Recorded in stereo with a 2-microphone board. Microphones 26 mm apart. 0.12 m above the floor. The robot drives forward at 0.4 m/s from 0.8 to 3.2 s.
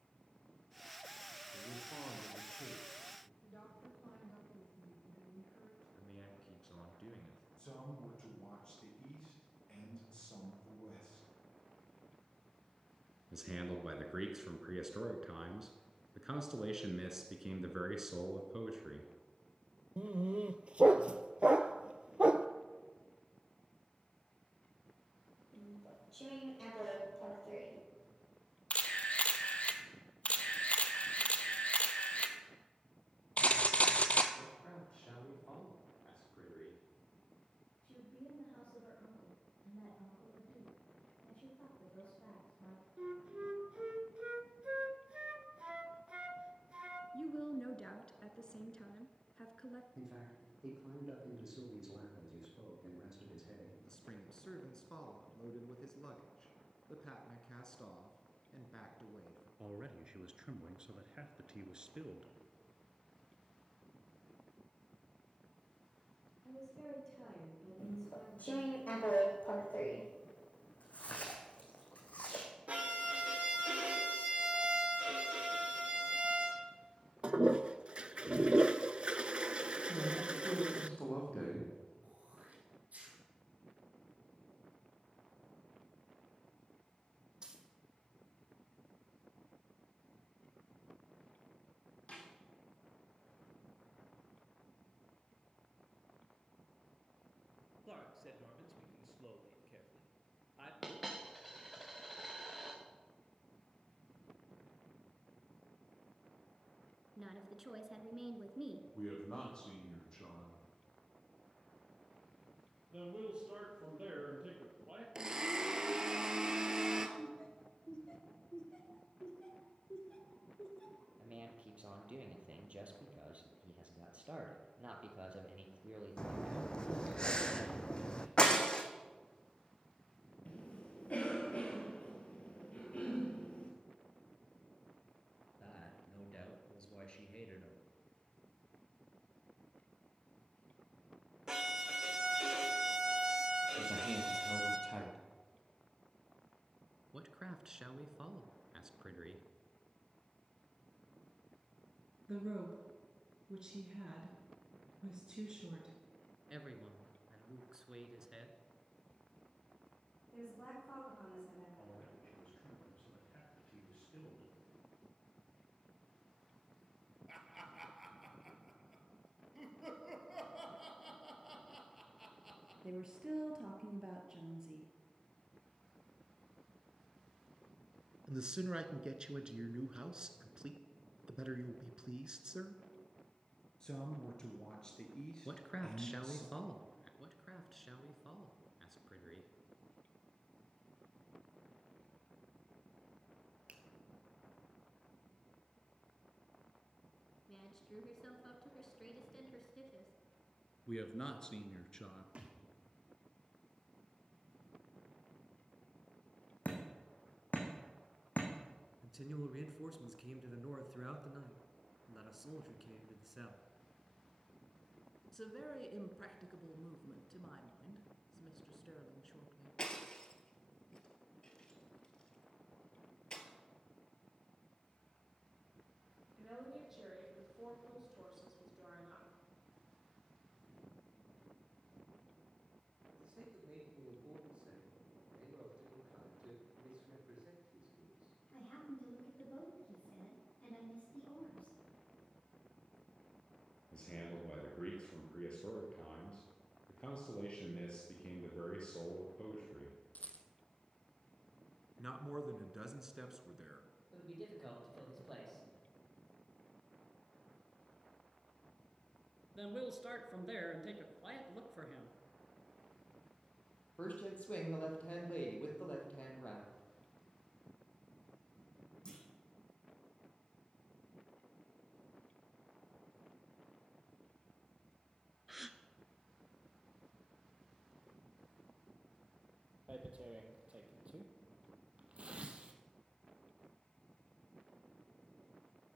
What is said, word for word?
respond to the truth. The doctor climbed up with me and encouraged. The man keeps on doing it. Some were to watch the east and some the west. As handled by the Greeks from prehistoric times, the constellation myths became the very soul of poetry. Chewing episode part three. What path shall we follow? Asked Gregory. Should be in the house of our uncle, and that uncle would do. And she thought that those facts might. You will, no doubt, at the same time, have collected. In fact, he climbed up into Sylvie's lap as you spoke and rested his head. The string of servants followed, loaded with his luggage. The Patna cast off and backed away. Already she was trembling so that half the tea was spilled. I was very tired, but inspired. Chewing episode part three. Clark, said Norman, speaking slowly and carefully. I... None of the choice had remained with me. We have not seen your child. Then we'll start from there and take a quiet. A man keeps on doing a thing just because he has got started, not because of any clearly. That, no doubt, was why she hated him. The hands held her tight. What craft shall we follow? Asked Pryderi. The rope, which he had, was too short. Everyone, and Luke swayed his head. There's black fog upon this head. Already she was trembling so that half the tea was spilled. They were still talking about Jonesy. And the sooner I can get you into your new house complete, the better you will be pleased, sir. Some were to watch the east. What craft shall we follow? What craft shall we follow? Asked Pryderi. Madge drew herself up to her straightest and her stiffest. We have not seen your child. Continual reinforcements came to the north throughout the night, and not a soldier came to the south. It's a very impracticable movement, to my mind, said Mister Sterling shortly. An elegant chariot with four post horses was drawing up. For the sake of making an important setting, Raynor took time to misrepresent his views. I happened to look at the boat, he said, and I missed the oars. As handled by the Greeks from prehistoric times, the constellation myths became the very soul of poetry. Not more than a dozen steps were there. It would be difficult to fill his place. Then we'll start from there and take a quiet look for him. First head swing the left-hand lady with the left-hand raft. Paper tearing taken two.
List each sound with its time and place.
1.5 s a man speaking: 55° left (ahead or behind), 2.5 m; by 3.3 s 60° left (ahead or behind), 2.5 m
3.4 s a woman speaking: 60° left (ahead or behind), 9 m
6.0 s a man speaking: 20° left (ahead or behind), 1.7 m
7.6 s a man speaking: 40° left (ahead or behind), 8 m
13.3 s a man speaking: 15° right (ahead or behind), 1.2 m
20.0 s a dog barking: 50° right (ahead or behind), 0.6 m
25.5 s chewing: 10° left (ahead or behind), 4 m
28.7 s a camera shutter: 60° left (ahead or behind), 1.0 m
34.4 s a man speaking: 50° left (ahead or behind), 6 m
37.8 s a woman speaking: 70° left (ahead or behind), 7 m
43.0 s a flute: 40° right (ahead or behind), 1.2 m
47.1 s a woman speaking: 35° left (ahead or behind), 1.2 m
50.0 s a man speaking: 20° right (ahead or behind), 5 m
53.8 s a man speaking: 30° left (ahead or behind), 1.4 m
59.6 s a man speaking: 30° right (ahead or behind), 1.4 m
66.4 s a woman speaking: 15° left (ahead or behind), 3.5 m
67.8 s chewing: 80° left, 2.5 m
72.7 s a violin: 65° right (ahead or behind), 5.5 m
77.2 s a toilet flushing: 45° right (ahead or behind), 0.5 m
79.9 s a man speaking: 75° left (ahead or behind), 5 m
82.0 s throat clearing: 75° right (ahead or behind), 4 m
87.4 s a dropped coin: 35° right (ahead or behind), 2.5 m
92.1 s a snare drum: 60° left (ahead or behind), 4.5 m
97.9 s a man speaking: 10° right (ahead or behind), 2 m
100.8 s a dropped coin: centre (ahead or behind), 3 m
107.2 s a woman speaking: 10° right (ahead or behind), 1.5 m
108.9 s a man speaking: 30° left (ahead or behind), 5 m
112.9 s a man speaking: 40° right (ahead or behind), 3.5 m
115.2 s a blender: 25° right (ahead or behind), 1.7 m
117.2 s laughter: 40° left (ahead or behind), 1.9 m
121.2 s a man speaking: 55° right (ahead or behind), 2.5 m
126.2 s breathing: 40° left (ahead or behind), 1.0 m
128.4 s breaking glass: 40° left (ahead or behind), 2 m
130.4 s a cough: 60° left (ahead or behind), 3 m
135.6 s a man speaking: 40° left (ahead or behind), 2.5 m
141.5 s a violin: 20° right (ahead or behind), 2.5 m
143.8 s a man speaking: 5° right (ahead or behind), 3 m
147.1 s a man speaking: 20° right (ahead or behind), 1.1 m
152.3 s a woman speaking: 30° right (ahead or behind), 2 m
156.5 s a man speaking: 25° right (ahead or behind), 1.6 m
160.3 s a woman speaking: 55° left (ahead or behind), 7 m
161.8 s a man speaking: 65° left (ahead or behind), 8 m
167.3 s laughter: 5° right (ahead or behind), 2.5 m
172.8 s a woman speaking: 25° right (ahead or behind), 1.9 m
178.3 s a man speaking: 30° right (ahead or behind), 1.4 m
183.8 s a man speaking: 30° left (ahead or behind), 1.8 m
185.4 s a man speaking: 25° left (ahead or behind), 1.4 m
187.2 s a man speaking: 5° left (ahead or behind), 1.7 m
193.7 s a finger snap: 55° right (ahead or behind), 1.8 m
197.5 s a woman speaking: 20° left (ahead or behind), 1.6 m
200.9 s a man speaking: 30° left (ahead or behind), 1.4 m
202.3 s a thud: 50° right (ahead or behind), 2.5 m
206.7 s hammering: 80° left, 3 m
209.0 s a man speaking: 5° right (ahead or behind), 1.5 m
215.3 s a woman speaking: 15° left (ahead or behind), 1.6 m
219.8 s breaking glass: 35° left (ahead or behind), 1.7 m
226.4 s a woman speaking: 15° right (ahead or behind), 5 m
233.1 s a man speaking: 45° right (ahead or behind), 6 m
238.5 s a woman speaking: 75° left (ahead or behind), 7.5 m
243.9 s a man speaking: 45° left (ahead or behind), 2.5 m
250.2 s a rattle: 75° left (ahead or behind), 1.4 m
252.0 s a man speaking: 15° right (ahead or behind), 1.5 m
254.1 s a man speaking: 15° left (ahead or behind), 5.5 m
259.6 s a man speaking: 10° right (ahead or behind), 2 m
264.0 s a woman speaking: 70° left (ahead or behind), 3.5 m
269.1 s a clunk: 35° left (ahead or behind), 4.5 m
275.5 s a gasp: centre (ahead or behind), 0.9 m
279.9 s tearing paper: 50° right (ahead or behind), 1.8 m